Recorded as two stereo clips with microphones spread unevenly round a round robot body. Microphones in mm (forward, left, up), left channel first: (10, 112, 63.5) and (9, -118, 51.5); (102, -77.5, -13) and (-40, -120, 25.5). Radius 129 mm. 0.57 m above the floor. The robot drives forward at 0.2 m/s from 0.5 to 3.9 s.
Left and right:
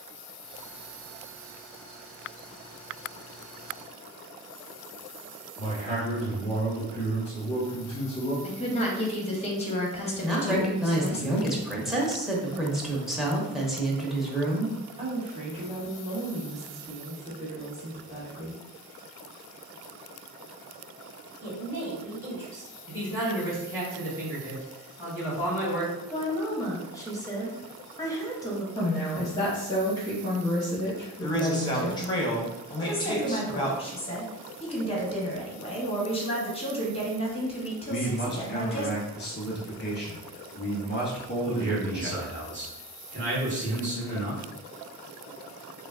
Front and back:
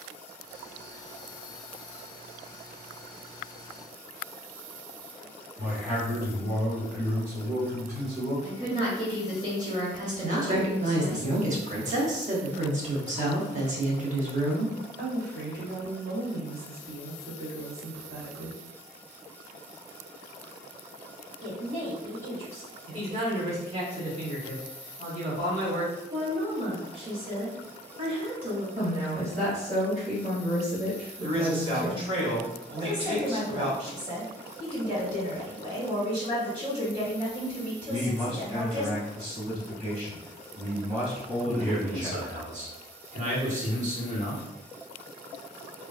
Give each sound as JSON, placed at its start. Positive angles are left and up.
{"t": 5.6, "sound": "a man speaking", "azimuth_deg": 150, "distance_m": 1.7}
{"t": 8.4, "sound": "a woman speaking", "azimuth_deg": 125, "distance_m": 0.6}
{"t": 10.2, "sound": "a woman speaking", "azimuth_deg": -170, "distance_m": 0.7}
{"t": 15.0, "sound": "a woman speaking", "azimuth_deg": -145, "distance_m": 1.3}
{"t": 21.4, "sound": "a woman speaking", "azimuth_deg": -165, "distance_m": 1.8}
{"t": 22.9, "sound": "a man speaking", "azimuth_deg": -150, "distance_m": 1.4}
{"t": 26.1, "sound": "a woman speaking", "azimuth_deg": 155, "distance_m": 0.7}
{"t": 28.8, "sound": "a woman speaking", "azimuth_deg": 155, "distance_m": 1.0}
{"t": 31.2, "sound": "a man speaking", "azimuth_deg": 145, "distance_m": 0.7}
{"t": 32.8, "sound": "a woman speaking", "azimuth_deg": 130, "distance_m": 0.8}
{"t": 37.9, "sound": "a man speaking", "azimuth_deg": 125, "distance_m": 1.0}
{"t": 41.5, "sound": "a man speaking", "azimuth_deg": -130, "distance_m": 1.4}